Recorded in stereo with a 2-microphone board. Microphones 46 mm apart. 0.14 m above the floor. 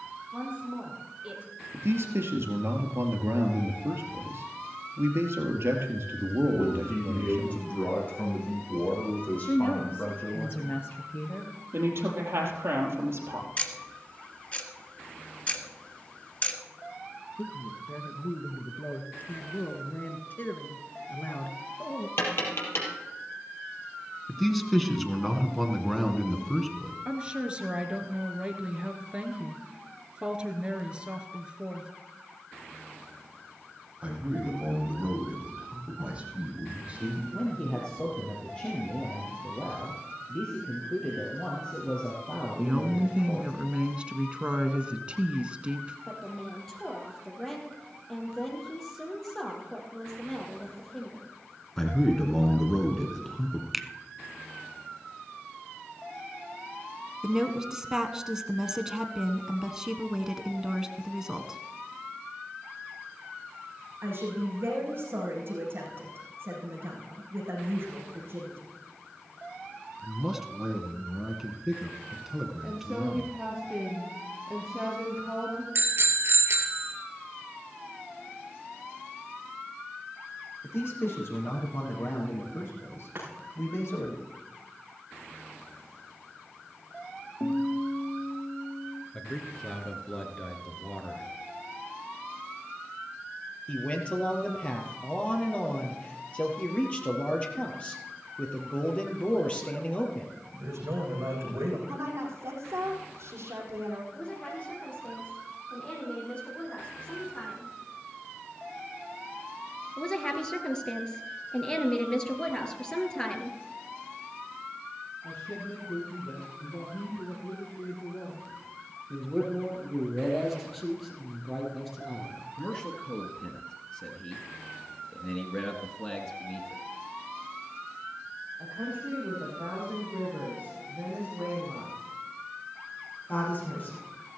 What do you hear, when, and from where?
0.3 s a woman speaking: 10° right (ahead or behind), 4.5 m; by 1.6 s 25° right (ahead or behind), 4.5 m
1.7 s a man speaking: 60° right (ahead or behind), 2.5 m
6.5 s a man speaking: 35° left (ahead or behind), 5.5 m
9.5 s a woman speaking: 50° left (ahead or behind), 2.5 m
11.7 s a woman speaking: 60° right (ahead or behind), 4.5 m
13.6 s ticking: 30° left (ahead or behind), 1.8 m
17.4 s a man speaking: 45° left (ahead or behind), 1.4 m
22.2 s tapping: 60° left (ahead or behind), 4.5 m
24.3 s a man speaking: 5° left (ahead or behind), 1.7 m
27.1 s a woman speaking: 20° right (ahead or behind), 2.5 m
34.0 s a man speaking: 20° right (ahead or behind), 7 m
37.3 s a man speaking: 20° left (ahead or behind), 2.5 m
42.6 s a woman speaking: 25° right (ahead or behind), 1.2 m
46.1 s a woman speaking: 10° left (ahead or behind), 4 m
51.8 s a man speaking: 10° left (ahead or behind), 1.6 m
53.7 s a finger snap: centre (ahead or behind), 0.9 m
57.2 s a woman speaking: 10° right (ahead or behind), 1.1 m
64.0 s a woman speaking: 50° right (ahead or behind), 7.5 m
70.0 s a man speaking: 5° right (ahead or behind), 1.6 m
72.6 s a woman speaking: 10° right (ahead or behind), 3 m
75.8 s a bicycle bell: 60° right (ahead or behind), 2 m
80.6 s a man speaking: 60° left (ahead or behind), 5.5 m
83.2 s chopping: 45° right (ahead or behind), 8 m
87.4 s a guitar: 70° left (ahead or behind), 3 m
89.1 s a man speaking: 20° left (ahead or behind), 2.5 m
93.7 s a man speaking: 25° left (ahead or behind), 3 m
100.5 s a man speaking: 70° right (ahead or behind), 7.5 m
101.9 s a woman speaking: 65° right (ahead or behind), 5 m
104.1 s a woman speaking: 25° left (ahead or behind), 8 m
110.0 s a woman speaking: 20° left (ahead or behind), 2.5 m
115.2 s a man speaking: 65° left (ahead or behind), 4.5 m
119.1 s a man speaking: centre (ahead or behind), 3.5 m
122.6 s a man speaking: 20° left (ahead or behind), 1.3 m
128.6 s a woman speaking: 35° right (ahead or behind), 6 m
133.3 s a woman speaking: 40° left (ahead or behind), 7.5 m